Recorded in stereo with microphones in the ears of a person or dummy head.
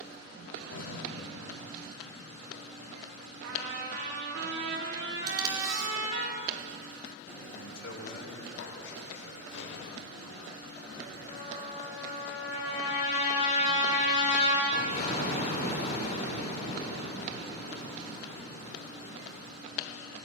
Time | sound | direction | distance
0.7 | an explosion | 60° left (ahead or behind) | 2 m
3.4 | a trumpet | 80° right | 3 m
5.3 | tape being pulled | 25° right (ahead or behind) | 3 m
7.5 | a man speaking | 70° left (ahead or behind) | 3.5 m
9.5 | an explosion | 60° left (ahead or behind) | 1.0 m
11.3 | a trumpet | 45° left (ahead or behind) | 5.5 m
14.7 | an explosion | 40° left (ahead or behind) | 3.5 m